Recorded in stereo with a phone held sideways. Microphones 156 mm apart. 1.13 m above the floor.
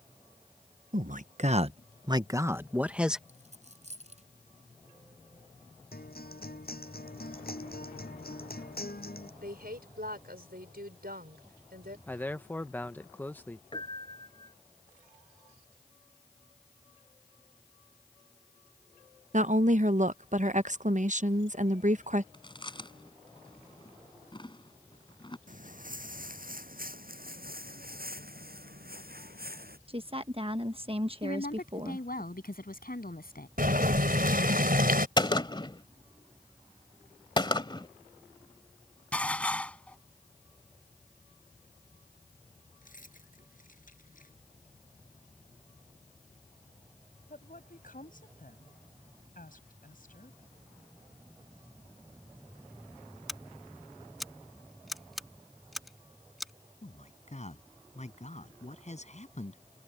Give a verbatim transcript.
Oh my God, my God, what has... They hate black as they do dung, and they... I therefore bound it closely. Not only her look, but her exclamations and the brief question. She sat down in the same chair as before. He remembered the day well because it was Candlemas Day. But what becomes of them? Asked Esther. Oh my God, my God, what has happened?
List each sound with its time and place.
0.9 s a man speaking: 60° right (ahead or behind); by 3.2 s 5° right (ahead or behind)
3.3 s a dropped coin: 45° right (ahead or behind)
5.9 s a guitar: 80° left
9.4 s a woman speaking: 80° right
12.1 s a man speaking: 10° left (ahead or behind)
13.7 s a piano: 35° left (ahead or behind)
19.3 s a woman speaking: 55° right (ahead or behind)
22.3 s chewing: 30° left (ahead or behind)
25.5 s footsteps: 60° right (ahead or behind); by 29.8 s 80° right
29.9 s a woman speaking: 35° right (ahead or behind)
31.2 s a woman speaking: 70° left (ahead or behind)
33.6 s boiling: 70° right (ahead or behind)
35.2 s a gunshot: 30° left (ahead or behind)
39.1 s dishes clattering: 10° left (ahead or behind)
42.8 s keys jangling: 60° left (ahead or behind)
47.3 s a woman speaking: 65° left (ahead or behind)
53.3 s scissors: centre (ahead or behind)
56.8 s a man speaking: 50° left (ahead or behind)